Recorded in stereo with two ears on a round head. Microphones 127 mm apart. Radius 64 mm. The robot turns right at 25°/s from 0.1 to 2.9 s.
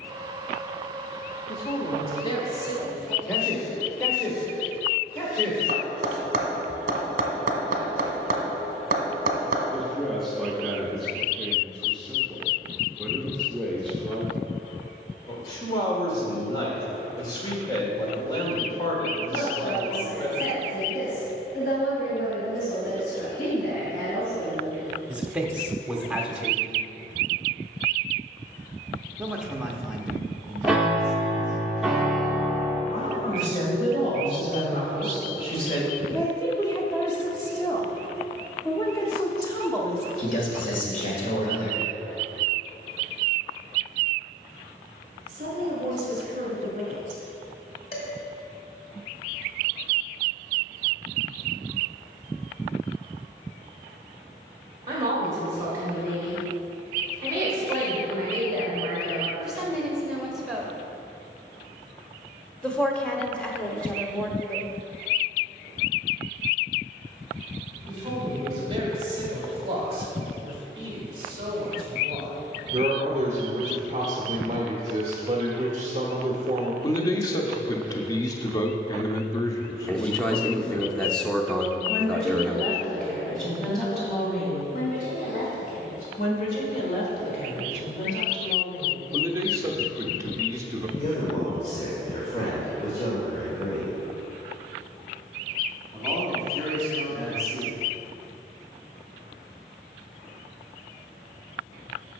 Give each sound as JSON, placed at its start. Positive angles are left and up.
{"t": 1.5, "sound": "a man speaking", "azimuth_deg": 65, "distance_m": 1.4}
{"t": 3.2, "sound": "a man speaking", "side_deg": 35, "distance_m": 1.9}
{"t": 5.7, "sound": "tapping", "side_deg": -55, "distance_m": 1.2}
{"t": 9.7, "sound": "a man speaking", "side_deg": 0, "distance_m": 0.8}
{"t": 15.3, "sound": "a man speaking", "side_deg": 30, "distance_m": 1.8}
{"t": 19.3, "sound": "a woman speaking", "side_deg": 75, "distance_m": 2.5}
{"t": 25.1, "sound": "a man speaking", "side_deg": -10, "distance_m": 0.9}
{"t": 29.2, "sound": "a man speaking", "side_deg": -5, "distance_m": 0.8}
{"t": 30.6, "sound": "a piano", "side_deg": -5, "distance_m": 1.0}
{"t": 32.9, "sound": "a woman speaking", "side_deg": 40, "distance_m": 2.5}
{"t": 36.1, "sound": "a woman speaking", "side_deg": 20, "distance_m": 1.2}
{"t": 40.2, "sound": "a man speaking", "side_deg": 60, "distance_m": 2.0}
{"t": 45.3, "sound": "a woman speaking", "side_deg": -50, "distance_m": 1.8}
{"t": 47.9, "sound": "dishes clattering", "side_deg": 45, "distance_m": 2.0}
{"t": 54.9, "sound": "a woman speaking", "side_deg": -20, "distance_m": 2.0}
{"t": 59.4, "sound": "a woman speaking", "side_deg": -5, "distance_m": 1.5}
{"t": 62.6, "sound": "a woman speaking", "side_deg": 10, "distance_m": 0.9}
{"t": 67.9, "sound": "a man speaking", "side_deg": -35, "distance_m": 1.7}
{"t": 72.7, "sound": "a man speaking", "side_deg": -25, "distance_m": 1.0}
{"t": 76.8, "sound": "a man speaking", "side_deg": 25, "distance_m": 0.7}
{"t": 79.9, "sound": "a man speaking", "side_deg": 5, "distance_m": 0.7}
{"t": 81.9, "sound": "a woman speaking", "side_deg": 5, "distance_m": 2.5}
{"t": 84.7, "sound": "a woman speaking", "side_deg": 65, "distance_m": 2.5}
{"t": 86.2, "sound": "a woman speaking", "side_deg": 50, "distance_m": 1.7}
{"t": 89.1, "sound": "a man speaking", "side_deg": -20, "distance_m": 0.8}
{"t": 91.0, "sound": "a man speaking", "side_deg": 35, "distance_m": 1.5}
{"t": 95.9, "sound": "a man speaking", "side_deg": 0, "distance_m": 3.0}